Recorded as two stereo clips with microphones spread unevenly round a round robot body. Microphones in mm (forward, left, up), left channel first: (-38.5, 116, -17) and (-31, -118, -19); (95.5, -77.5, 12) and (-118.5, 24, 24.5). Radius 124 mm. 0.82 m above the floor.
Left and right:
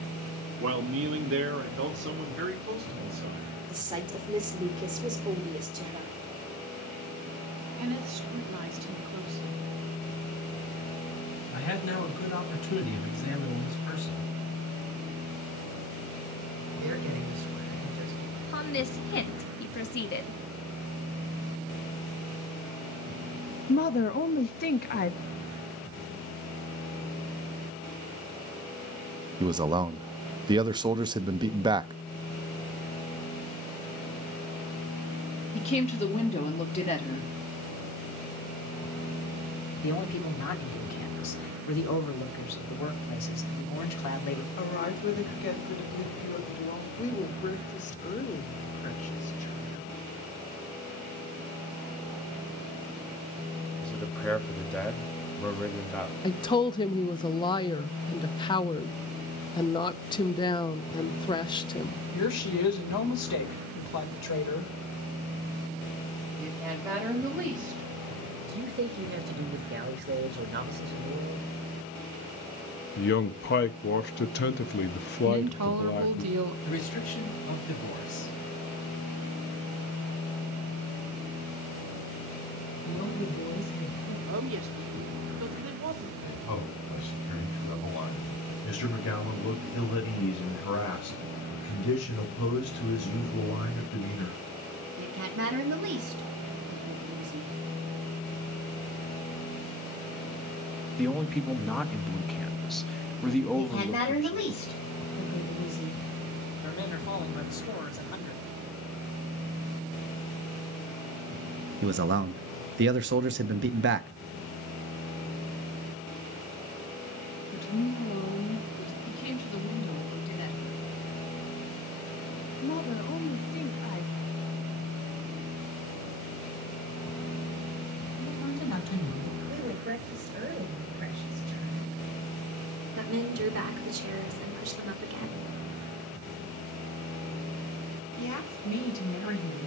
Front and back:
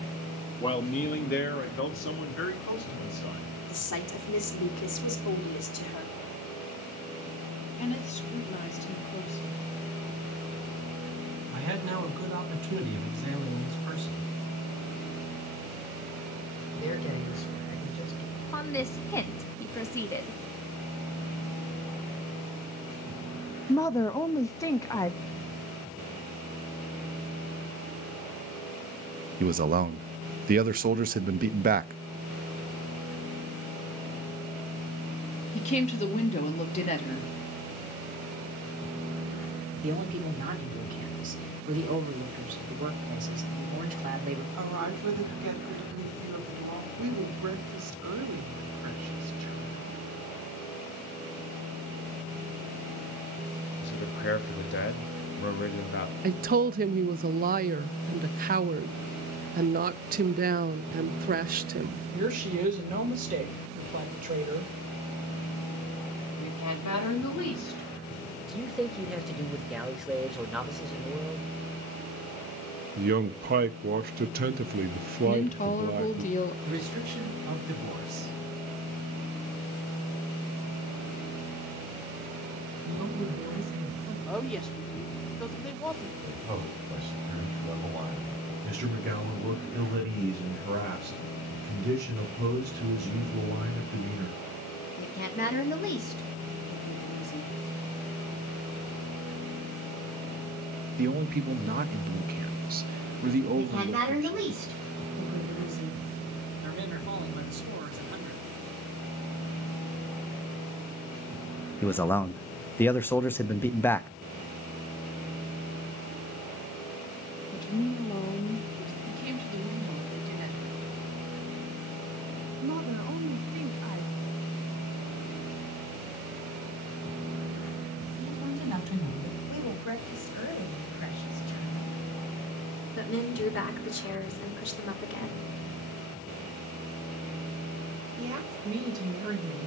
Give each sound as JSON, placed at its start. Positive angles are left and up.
{"t": 0.6, "sound": "a man speaking", "azimuth_deg": -90, "distance_m": 1.4}
{"t": 3.7, "sound": "a woman speaking", "azimuth_deg": -15, "distance_m": 2.0}
{"t": 7.8, "sound": "a woman speaking", "azimuth_deg": -85, "distance_m": 2.0}
{"t": 11.5, "sound": "a man speaking", "azimuth_deg": 110, "distance_m": 4.0}
{"t": 16.8, "sound": "a man speaking", "azimuth_deg": -85, "distance_m": 3.5}
{"t": 18.4, "sound": "a woman speaking", "azimuth_deg": 50, "distance_m": 1.1}
{"t": 23.7, "sound": "a woman speaking", "azimuth_deg": 45, "distance_m": 0.5}
{"t": 29.4, "sound": "a man speaking", "azimuth_deg": -155, "distance_m": 0.6}
{"t": 35.5, "sound": "a woman speaking", "azimuth_deg": 30, "distance_m": 1.6}
{"t": 39.8, "sound": "a man speaking", "azimuth_deg": 100, "distance_m": 2.0}
{"t": 44.5, "sound": "a woman speaking", "azimuth_deg": 135, "distance_m": 2.5}
{"t": 47.0, "sound": "a woman speaking", "azimuth_deg": 150, "distance_m": 1.5}
{"t": 53.8, "sound": "a man speaking", "azimuth_deg": 5, "distance_m": 1.2}
{"t": 56.2, "sound": "a woman speaking", "azimuth_deg": 145, "distance_m": 0.6}
{"t": 62.1, "sound": "a woman speaking", "azimuth_deg": 95, "distance_m": 3.0}
{"t": 66.4, "sound": "a woman speaking", "azimuth_deg": -10, "distance_m": 3.0}
{"t": 68.5, "sound": "a man speaking", "azimuth_deg": -115, "distance_m": 1.6}
{"t": 73.0, "sound": "a man speaking", "azimuth_deg": 115, "distance_m": 0.7}
{"t": 75.2, "sound": "a woman speaking", "azimuth_deg": -80, "distance_m": 1.1}
{"t": 76.6, "sound": "a man speaking", "azimuth_deg": 105, "distance_m": 5.0}
{"t": 82.8, "sound": "a woman speaking", "azimuth_deg": 115, "distance_m": 5.0}
{"t": 84.3, "sound": "a woman speaking", "azimuth_deg": -110, "distance_m": 1.3}
{"t": 86.2, "sound": "a man speaking", "azimuth_deg": 90, "distance_m": 6.5}
{"t": 88.6, "sound": "a man speaking", "azimuth_deg": 105, "distance_m": 3.5}
{"t": 95.0, "sound": "a woman speaking", "azimuth_deg": -70, "distance_m": 1.7}
{"t": 101.0, "sound": "a man speaking", "azimuth_deg": 180, "distance_m": 1.0}
{"t": 103.5, "sound": "a woman speaking", "azimuth_deg": 105, "distance_m": 4.0}
{"t": 106.6, "sound": "a man speaking", "azimuth_deg": 110, "distance_m": 2.5}
{"t": 111.8, "sound": "a man speaking", "azimuth_deg": -100, "distance_m": 0.7}
{"t": 117.5, "sound": "a woman speaking", "azimuth_deg": 45, "distance_m": 1.2}
{"t": 119.0, "sound": "a woman speaking", "azimuth_deg": 100, "distance_m": 3.5}
{"t": 122.6, "sound": "a woman speaking", "azimuth_deg": 135, "distance_m": 1.3}
{"t": 128.2, "sound": "a woman speaking", "azimuth_deg": 95, "distance_m": 4.5}
{"t": 129.5, "sound": "a woman speaking", "azimuth_deg": -30, "distance_m": 4.0}
{"t": 133.0, "sound": "a woman speaking", "azimuth_deg": -55, "distance_m": 2.5}
{"t": 138.2, "sound": "a woman speaking", "azimuth_deg": 80, "distance_m": 4.0}